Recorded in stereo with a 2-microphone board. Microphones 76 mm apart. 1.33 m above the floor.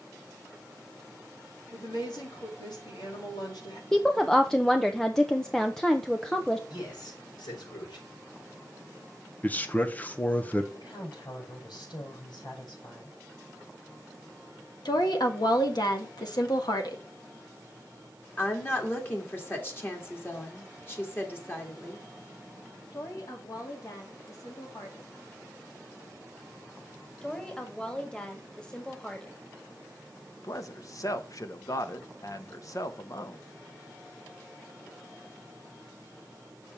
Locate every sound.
1.7 s a woman speaking: 80° left, 3.5 m
3.9 s a woman speaking: 5° left (ahead or behind), 0.7 m
6.7 s a man speaking: 85° left, 5.5 m
9.4 s a man speaking: 25° left (ahead or behind), 0.9 m
10.7 s a woman speaking: 90° left, 5.5 m
14.8 s a woman speaking: 75° left (ahead or behind), 1.6 m
18.4 s a woman speaking: 30° left (ahead or behind), 2.5 m
22.9 s a woman speaking: 60° left (ahead or behind), 3 m
27.2 s a woman speaking: 10° left (ahead or behind), 1.8 m
30.4 s a man speaking: 50° left (ahead or behind), 1.0 m